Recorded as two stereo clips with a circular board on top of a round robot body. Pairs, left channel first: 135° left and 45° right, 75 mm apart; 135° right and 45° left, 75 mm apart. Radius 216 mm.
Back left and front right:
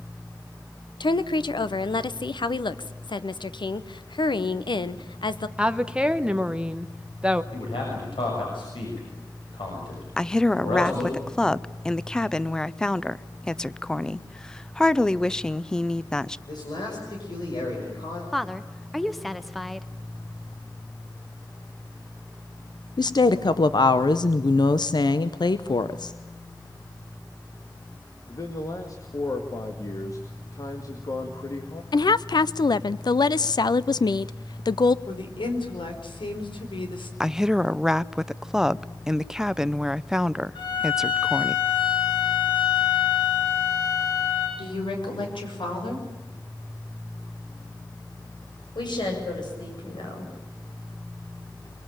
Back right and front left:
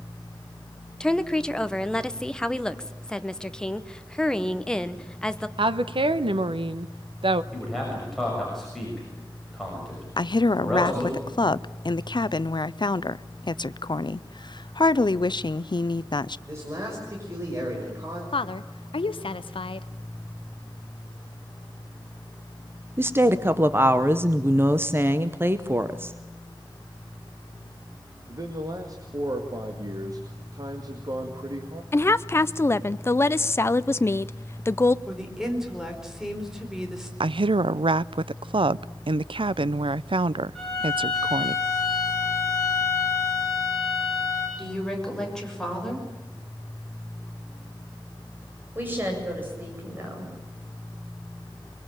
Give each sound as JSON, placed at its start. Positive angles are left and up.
{"t": 1.0, "sound": "a woman speaking", "azimuth_deg": 145, "distance_m": 1.3}
{"t": 5.6, "sound": "a woman speaking", "azimuth_deg": 35, "distance_m": 0.9}
{"t": 7.5, "sound": "a man speaking", "azimuth_deg": 140, "distance_m": 6.5}
{"t": 10.2, "sound": "a woman speaking", "azimuth_deg": -145, "distance_m": 0.9}
{"t": 16.5, "sound": "a man speaking", "azimuth_deg": 100, "distance_m": 6.0}
{"t": 18.3, "sound": "a woman speaking", "azimuth_deg": -135, "distance_m": 0.9}
{"t": 23.0, "sound": "a woman speaking", "azimuth_deg": 110, "distance_m": 1.0}
{"t": 28.3, "sound": "a man speaking", "azimuth_deg": 90, "distance_m": 2.5}
{"t": 31.9, "sound": "a woman speaking", "azimuth_deg": 165, "distance_m": 0.6}
{"t": 35.1, "sound": "a woman speaking", "azimuth_deg": 130, "distance_m": 4.5}
{"t": 37.2, "sound": "a woman speaking", "azimuth_deg": 40, "distance_m": 0.5}
{"t": 40.5, "sound": "a violin", "azimuth_deg": 140, "distance_m": 9.5}
{"t": 44.6, "sound": "a woman speaking", "azimuth_deg": 140, "distance_m": 7.0}
{"t": 48.8, "sound": "a woman speaking", "azimuth_deg": 110, "distance_m": 8.5}